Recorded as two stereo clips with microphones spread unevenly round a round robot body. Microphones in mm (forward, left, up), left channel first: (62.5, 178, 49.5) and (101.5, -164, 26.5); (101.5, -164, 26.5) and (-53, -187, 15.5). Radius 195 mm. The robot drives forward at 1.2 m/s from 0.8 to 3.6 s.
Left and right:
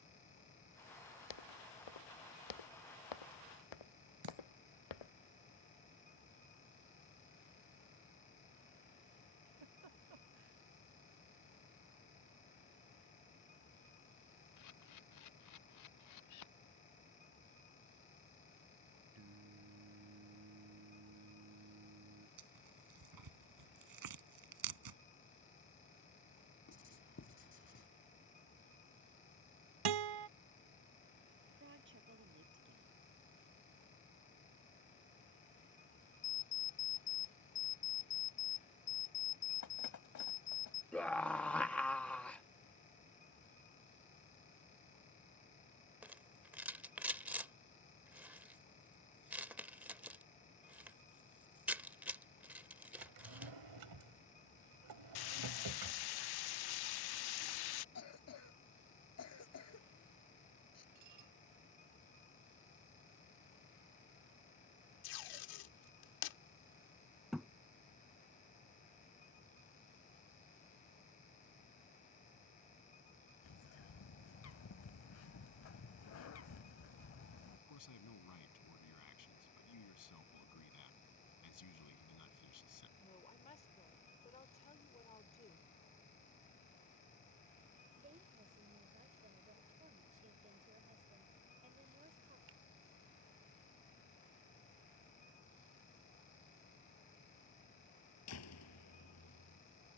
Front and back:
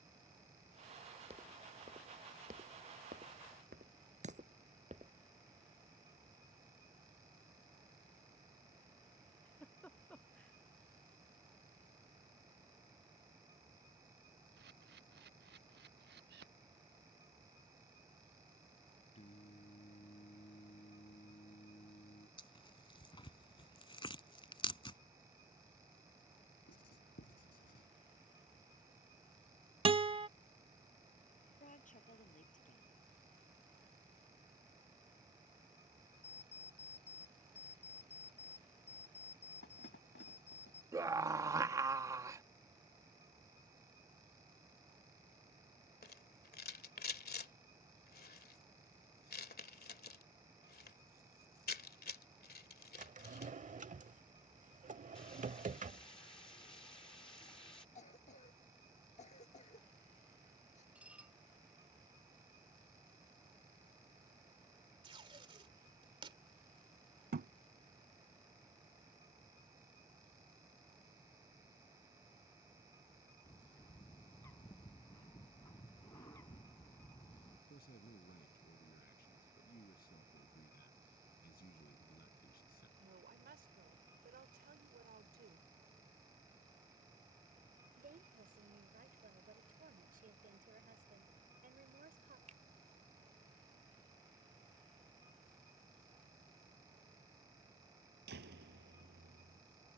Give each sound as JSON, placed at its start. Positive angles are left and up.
{"t": 1.3, "sound": "footsteps", "azimuth_deg": 115}
{"t": 4.2, "sound": "a dropped coin", "azimuth_deg": -130}
{"t": 9.4, "sound": "a giggle", "azimuth_deg": -75}
{"t": 14.6, "sound": "a camera shutter", "azimuth_deg": 145}
{"t": 19.1, "sound": "singing", "azimuth_deg": -40}
{"t": 22.4, "sound": "tearing paper", "azimuth_deg": -50}
{"t": 26.7, "sound": "writing", "azimuth_deg": 40}
{"t": 29.9, "sound": "a guitar", "azimuth_deg": -110}
{"t": 31.5, "sound": "a woman speaking", "azimuth_deg": -25}
{"t": 36.2, "sound": "an alarm clock", "azimuth_deg": 55}
{"t": 40.9, "sound": "a scream", "azimuth_deg": -170}
{"t": 46.0, "sound": "a rattle", "azimuth_deg": 0}
{"t": 53.0, "sound": "a drawer", "azimuth_deg": -130}
{"t": 55.1, "sound": "frying", "azimuth_deg": 80}
{"t": 58.0, "sound": "a cough", "azimuth_deg": 55}
{"t": 61.0, "sound": "dishes clattering", "azimuth_deg": -90}
{"t": 65.0, "sound": "tape being pulled", "azimuth_deg": 120}
{"t": 67.3, "sound": "a thud", "azimuth_deg": -175}
{"t": 73.4, "sound": "a bird", "azimuth_deg": 70}
{"t": 77.7, "sound": "a man speaking", "azimuth_deg": 65}
{"t": 83.0, "sound": "a woman speaking", "azimuth_deg": 170}
{"t": 88.0, "sound": "a woman speaking", "azimuth_deg": -155}
{"t": 92.5, "sound": "a finger snap", "azimuth_deg": -135}
{"t": 98.3, "sound": "a door slam", "azimuth_deg": 150}